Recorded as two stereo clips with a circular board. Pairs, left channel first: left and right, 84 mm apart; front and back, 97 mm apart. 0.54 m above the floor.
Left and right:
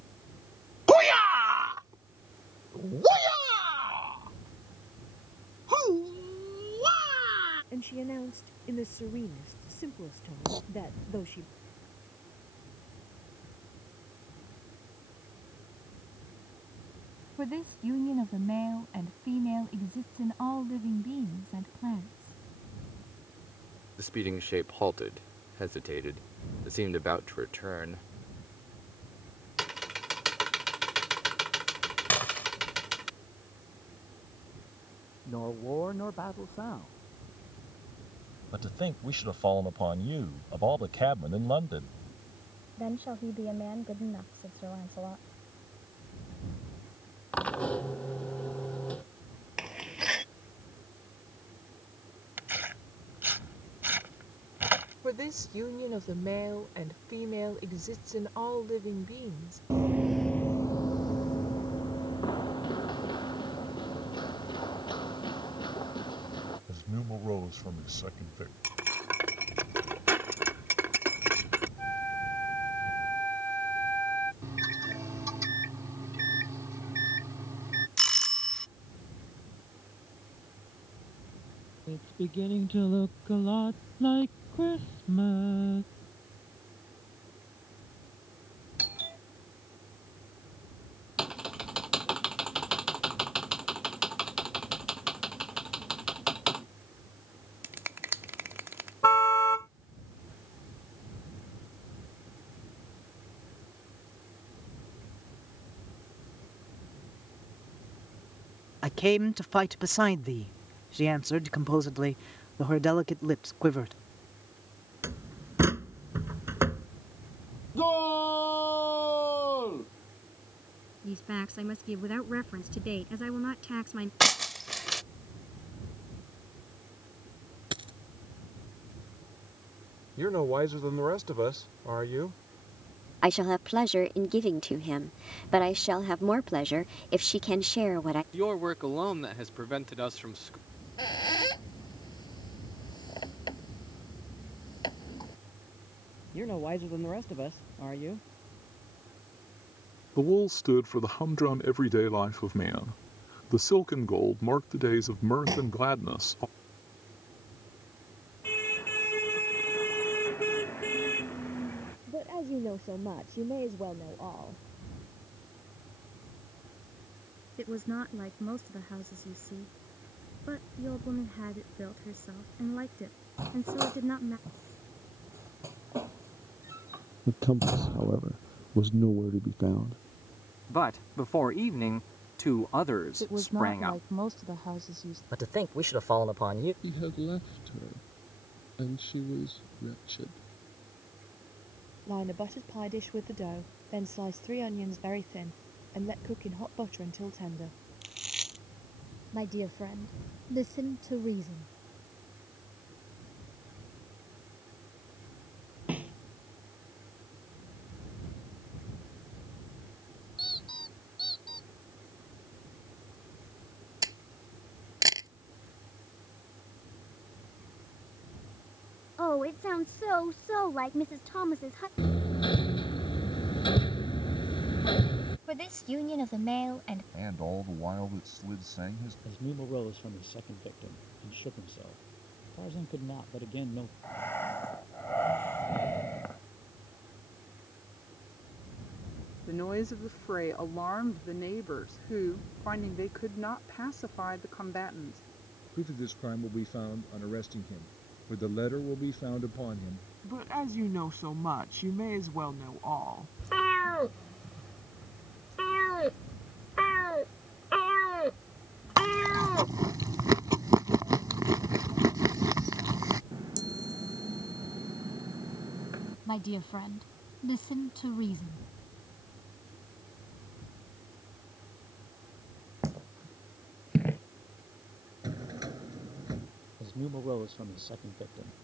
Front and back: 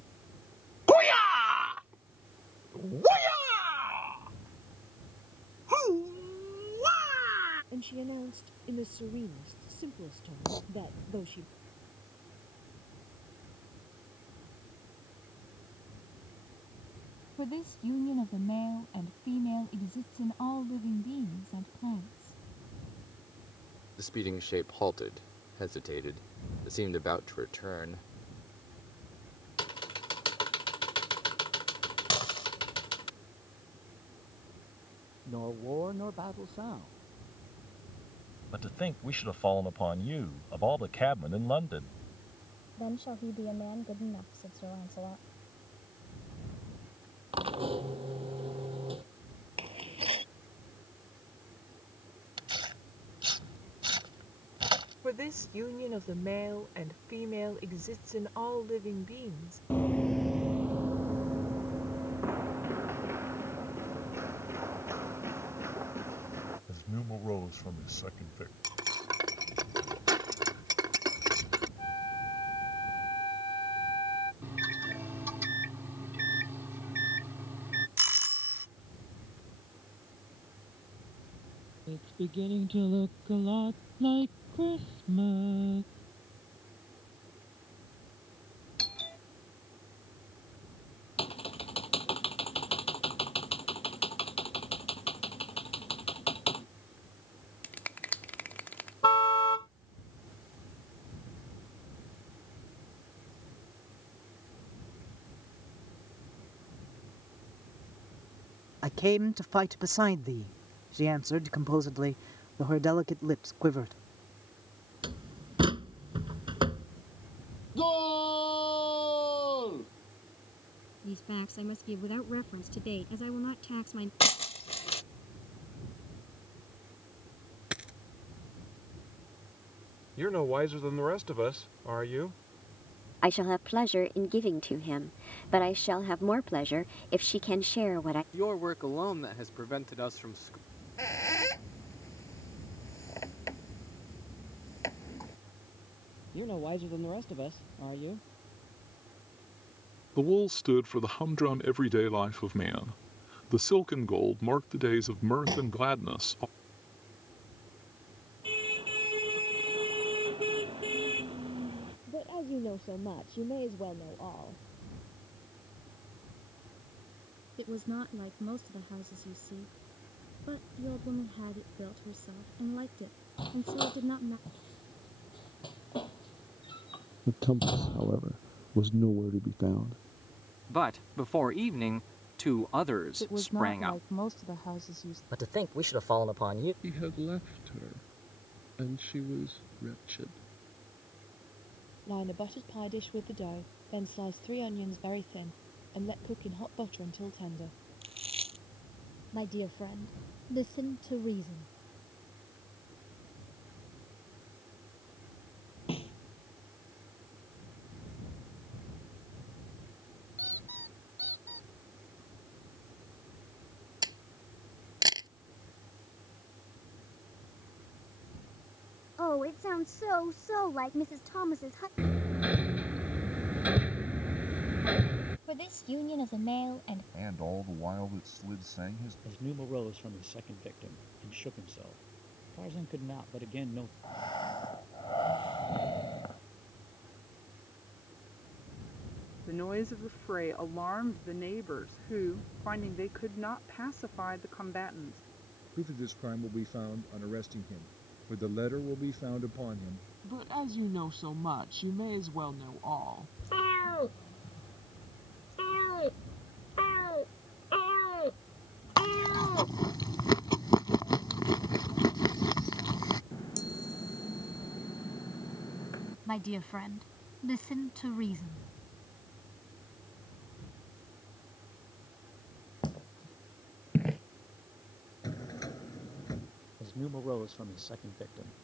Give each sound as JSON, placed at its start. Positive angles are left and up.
{"t": 0.9, "sound": "a shout", "azimuth_deg": 20}
{"t": 7.7, "sound": "a woman speaking", "azimuth_deg": 155}
{"t": 10.4, "sound": "writing", "azimuth_deg": -50}
{"t": 17.4, "sound": "a woman speaking", "azimuth_deg": -20}
{"t": 24.0, "sound": "a man speaking", "azimuth_deg": -35}
{"t": 29.6, "sound": "typing on a keyboard", "azimuth_deg": -5}
{"t": 32.1, "sound": "dishes clattering", "azimuth_deg": 25}
{"t": 35.2, "sound": "a man speaking", "azimuth_deg": 150}
{"t": 38.5, "sound": "a man speaking", "azimuth_deg": -75}
{"t": 42.8, "sound": "a woman speaking", "azimuth_deg": -20}
{"t": 47.3, "sound": "a drill", "azimuth_deg": 165}
{"t": 49.6, "sound": "a door slam", "azimuth_deg": -175}
{"t": 52.4, "sound": "tearing paper", "azimuth_deg": -155}
{"t": 55.0, "sound": "a woman speaking", "azimuth_deg": -120}
{"t": 59.7, "sound": "running footsteps", "azimuth_deg": -60}
{"t": 66.7, "sound": "a man speaking", "azimuth_deg": -55}
{"t": 68.6, "sound": "cutlery clinking", "azimuth_deg": -145}
{"t": 71.8, "sound": "a flute", "azimuth_deg": 20}
{"t": 74.4, "sound": "a microwave", "azimuth_deg": -125}
{"t": 78.0, "sound": "a doorbell", "azimuth_deg": 160}
{"t": 81.9, "sound": "singing", "azimuth_deg": 160}
{"t": 88.8, "sound": "a doorbell", "azimuth_deg": -60}
{"t": 91.2, "sound": "typing on a keyboard", "azimuth_deg": -5}
{"t": 97.6, "sound": "a finger snap", "azimuth_deg": -55}
{"t": 99.0, "sound": "a car horn", "azimuth_deg": 35}
{"t": 108.8, "sound": "a man speaking", "azimuth_deg": -175}
{"t": 115.0, "sound": "a door slam", "azimuth_deg": -150}
{"t": 117.8, "sound": "a shout", "azimuth_deg": 25}
{"t": 121.0, "sound": "a woman speaking", "azimuth_deg": -15}
{"t": 124.2, "sound": "breaking glass", "azimuth_deg": 0}
{"t": 127.7, "sound": "a dropped coin", "azimuth_deg": -100}
{"t": 130.2, "sound": "a man speaking", "azimuth_deg": -105}
{"t": 133.2, "sound": "a woman speaking", "azimuth_deg": -25}
{"t": 138.3, "sound": "a man speaking", "azimuth_deg": -10}
{"t": 140.7, "sound": "a squeak", "azimuth_deg": 60}
{"t": 146.3, "sound": "a man speaking", "azimuth_deg": 25}
{"t": 150.2, "sound": "a man speaking", "azimuth_deg": 80}
{"t": 155.5, "sound": "knocking", "azimuth_deg": -135}
{"t": 158.4, "sound": "a car horn", "azimuth_deg": 155}
{"t": 162.1, "sound": "a woman speaking", "azimuth_deg": -35}
{"t": 167.6, "sound": "a woman speaking", "azimuth_deg": -155}
{"t": 173.4, "sound": "a dog barking", "azimuth_deg": -35}
{"t": 177.3, "sound": "a man speaking", "azimuth_deg": -130}
{"t": 180.7, "sound": "a man speaking", "azimuth_deg": 85}
{"t": 183.2, "sound": "a woman speaking", "azimuth_deg": -50}
{"t": 185.3, "sound": "a man speaking", "azimuth_deg": -135}
{"t": 186.8, "sound": "a woman speaking", "azimuth_deg": 105}
{"t": 192.1, "sound": "a woman speaking", "azimuth_deg": -30}
{"t": 198.0, "sound": "chewing", "azimuth_deg": -175}
{"t": 199.3, "sound": "a woman speaking", "azimuth_deg": -40}
{"t": 205.9, "sound": "a snare drum", "azimuth_deg": -15}
{"t": 210.4, "sound": "a squeak", "azimuth_deg": 70}
{"t": 214.0, "sound": "a camera shutter", "azimuth_deg": -135}
{"t": 219.2, "sound": "a woman speaking", "azimuth_deg": 30}
{"t": 222.0, "sound": "hammering", "azimuth_deg": 105}
{"t": 225.5, "sound": "a woman speaking", "azimuth_deg": 10}
{"t": 227.1, "sound": "a man speaking", "azimuth_deg": -130}
{"t": 229.2, "sound": "a man speaking", "azimuth_deg": 100}
{"t": 234.0, "sound": "breathing", "azimuth_deg": 30}
{"t": 239.5, "sound": "a woman speaking", "azimuth_deg": 55}
{"t": 245.8, "sound": "a man speaking", "azimuth_deg": 130}
{"t": 250.2, "sound": "a woman speaking", "azimuth_deg": -150}
{"t": 253.4, "sound": "a cat meowing", "azimuth_deg": 5}
{"t": 259.0, "sound": "chewing", "azimuth_deg": -45}
{"t": 263.3, "sound": "a chime", "azimuth_deg": -50}
{"t": 266.3, "sound": "a woman speaking", "azimuth_deg": 80}
{"t": 272.8, "sound": "footsteps", "azimuth_deg": -35}
{"t": 275.2, "sound": "a drawer", "azimuth_deg": -50}
{"t": 276.8, "sound": "a man speaking", "azimuth_deg": -95}